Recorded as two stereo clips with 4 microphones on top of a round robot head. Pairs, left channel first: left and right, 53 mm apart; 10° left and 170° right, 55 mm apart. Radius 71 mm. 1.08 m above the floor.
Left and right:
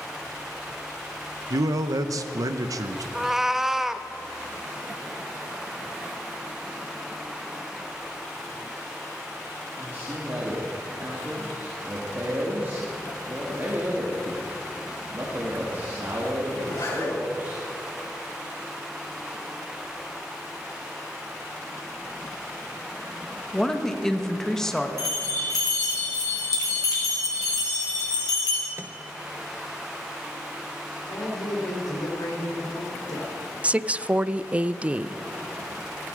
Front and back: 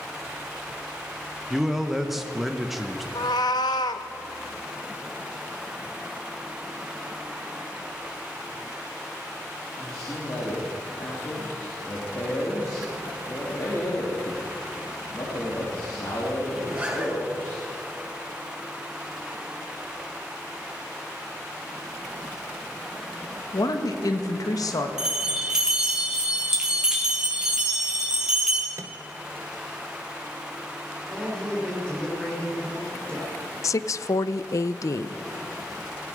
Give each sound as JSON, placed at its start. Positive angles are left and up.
{"t": 1.5, "sound": "a man speaking", "azimuth_deg": -85, "distance_m": 0.9}
{"t": 3.1, "sound": "a cat meowing", "azimuth_deg": -5, "distance_m": 0.6}
{"t": 9.8, "sound": "a man speaking", "azimuth_deg": -35, "distance_m": 2.5}
{"t": 16.6, "sound": "a zipper", "azimuth_deg": 115, "distance_m": 6.5}
{"t": 23.5, "sound": "a woman speaking", "azimuth_deg": 10, "distance_m": 1.5}
{"t": 25.0, "sound": "a bell", "azimuth_deg": 110, "distance_m": 4.0}
{"t": 28.8, "sound": "a microwave", "azimuth_deg": -135, "distance_m": 0.6}
{"t": 31.1, "sound": "a man speaking", "azimuth_deg": 80, "distance_m": 3.5}
{"t": 33.6, "sound": "a woman speaking", "azimuth_deg": -20, "distance_m": 0.5}